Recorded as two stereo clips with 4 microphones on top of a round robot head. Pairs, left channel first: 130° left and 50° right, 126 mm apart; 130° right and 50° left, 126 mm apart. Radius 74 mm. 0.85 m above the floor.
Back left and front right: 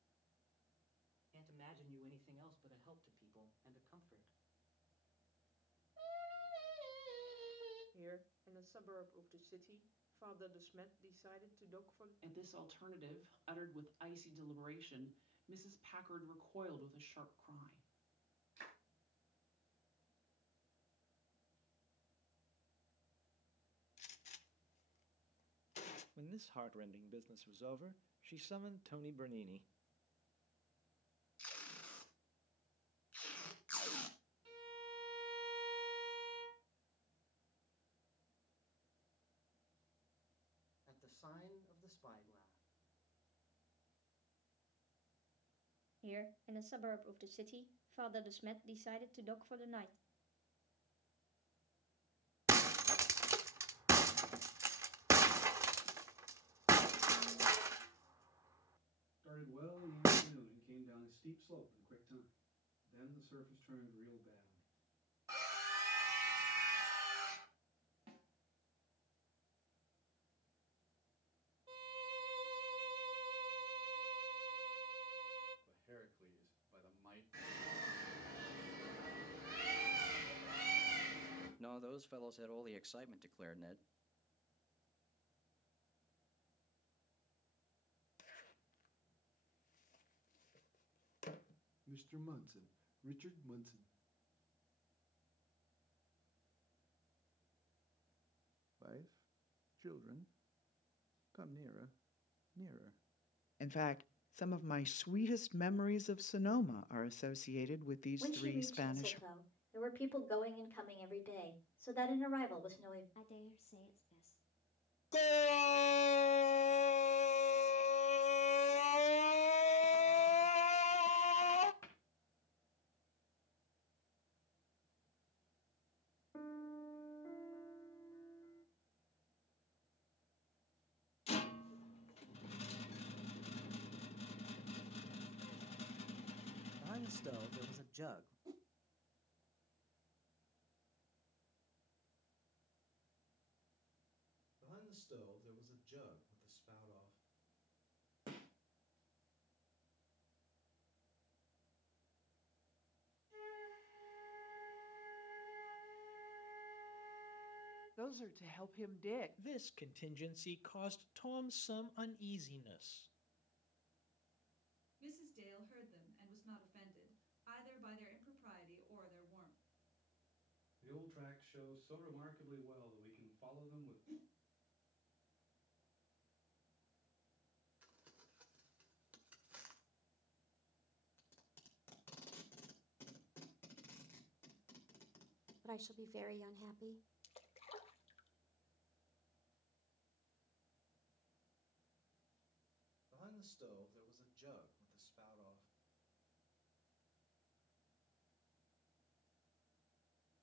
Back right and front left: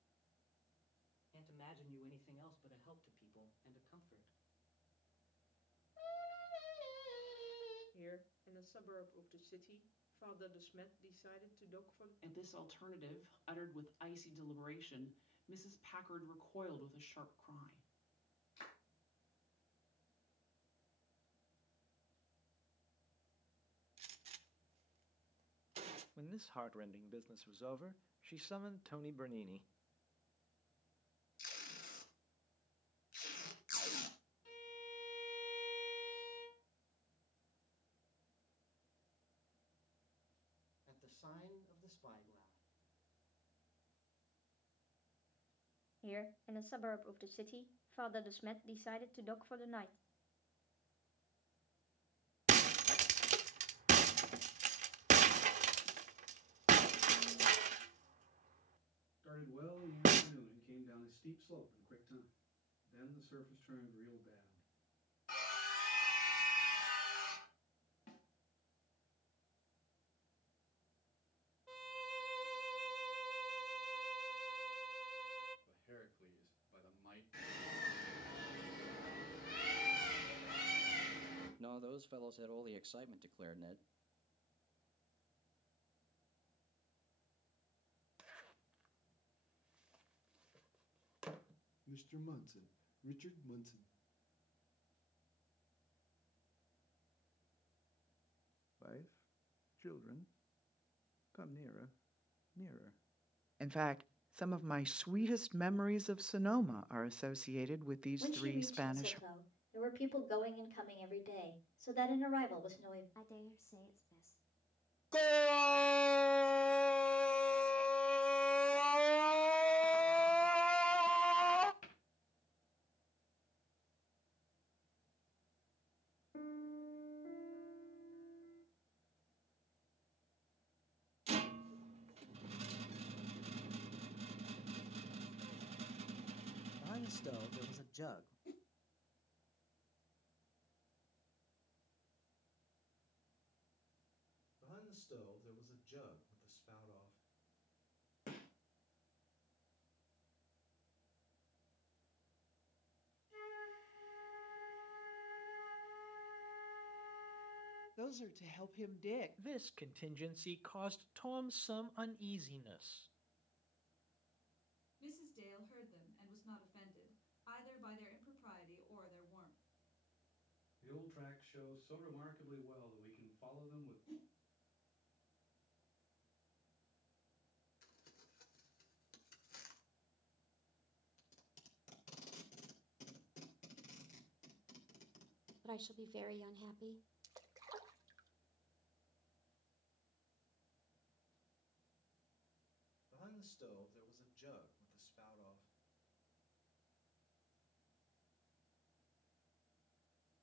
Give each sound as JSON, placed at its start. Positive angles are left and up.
{"t": 1.3, "sound": "a man speaking", "azimuth_deg": -80, "distance_m": 3.5}
{"t": 6.0, "sound": "singing", "azimuth_deg": -95, "distance_m": 4.0}
{"t": 7.9, "sound": "a woman speaking", "azimuth_deg": -120, "distance_m": 1.9}
{"t": 12.2, "sound": "a woman speaking", "azimuth_deg": -95, "distance_m": 3.0}
{"t": 18.6, "sound": "a clap", "azimuth_deg": -90, "distance_m": 8.5}
{"t": 24.0, "sound": "a gunshot", "azimuth_deg": 95, "distance_m": 0.8}
{"t": 26.2, "sound": "a man speaking", "azimuth_deg": -30, "distance_m": 0.7}
{"t": 31.4, "sound": "tape being pulled", "azimuth_deg": -150, "distance_m": 1.9}
{"t": 34.5, "sound": "a violin", "azimuth_deg": -100, "distance_m": 5.5}
{"t": 40.9, "sound": "a man speaking", "azimuth_deg": -160, "distance_m": 3.0}
{"t": 46.0, "sound": "a woman speaking", "azimuth_deg": -55, "distance_m": 1.3}
{"t": 52.5, "sound": "breaking glass", "azimuth_deg": 20, "distance_m": 0.8}
{"t": 59.2, "sound": "a man speaking", "azimuth_deg": -110, "distance_m": 7.5}
{"t": 65.3, "sound": "a scream", "azimuth_deg": -115, "distance_m": 5.5}
{"t": 68.1, "sound": "a snare drum", "azimuth_deg": -95, "distance_m": 3.5}
{"t": 71.7, "sound": "a violin", "azimuth_deg": -40, "distance_m": 0.6}
{"t": 75.7, "sound": "a man speaking", "azimuth_deg": -120, "distance_m": 3.5}
{"t": 77.3, "sound": "a bird", "azimuth_deg": -115, "distance_m": 7.0}
{"t": 81.6, "sound": "a man speaking", "azimuth_deg": 35, "distance_m": 0.8}
{"t": 88.2, "sound": "a zipper", "azimuth_deg": 130, "distance_m": 0.7}
{"t": 91.9, "sound": "a man speaking", "azimuth_deg": -125, "distance_m": 2.5}
{"t": 98.8, "sound": "a man speaking", "azimuth_deg": -80, "distance_m": 0.6}
{"t": 103.6, "sound": "a woman speaking", "azimuth_deg": 130, "distance_m": 0.6}
{"t": 108.2, "sound": "a woman speaking", "azimuth_deg": -155, "distance_m": 4.0}
{"t": 113.2, "sound": "a woman speaking", "azimuth_deg": 165, "distance_m": 1.3}
{"t": 115.1, "sound": "a shout", "azimuth_deg": 150, "distance_m": 0.7}
{"t": 121.8, "sound": "a cupboard door", "azimuth_deg": -160, "distance_m": 2.5}
{"t": 126.3, "sound": "a piano", "azimuth_deg": -155, "distance_m": 1.6}
{"t": 131.3, "sound": "a rattle", "azimuth_deg": 90, "distance_m": 1.0}
{"t": 136.8, "sound": "a man speaking", "azimuth_deg": -95, "distance_m": 0.7}
{"t": 138.4, "sound": "a whoosh", "azimuth_deg": -115, "distance_m": 0.5}
{"t": 144.6, "sound": "a man speaking", "azimuth_deg": -90, "distance_m": 4.5}
{"t": 148.3, "sound": "a gunshot", "azimuth_deg": -105, "distance_m": 5.0}
{"t": 153.3, "sound": "a flute", "azimuth_deg": -115, "distance_m": 8.0}
{"t": 158.0, "sound": "a woman speaking", "azimuth_deg": -155, "distance_m": 0.9}
{"t": 159.4, "sound": "a man speaking", "azimuth_deg": 130, "distance_m": 0.8}
{"t": 165.0, "sound": "a woman speaking", "azimuth_deg": -80, "distance_m": 5.0}
{"t": 170.8, "sound": "a man speaking", "azimuth_deg": -100, "distance_m": 5.5}
{"t": 174.1, "sound": "a whoosh", "azimuth_deg": -80, "distance_m": 5.0}
{"t": 177.8, "sound": "crumpling", "azimuth_deg": -130, "distance_m": 1.9}
{"t": 181.2, "sound": "tape being pulled", "azimuth_deg": -155, "distance_m": 3.0}
{"t": 185.6, "sound": "a woman speaking", "azimuth_deg": 5, "distance_m": 1.1}
{"t": 187.2, "sound": "a splash", "azimuth_deg": 105, "distance_m": 1.2}
{"t": 193.1, "sound": "a man speaking", "azimuth_deg": -105, "distance_m": 4.5}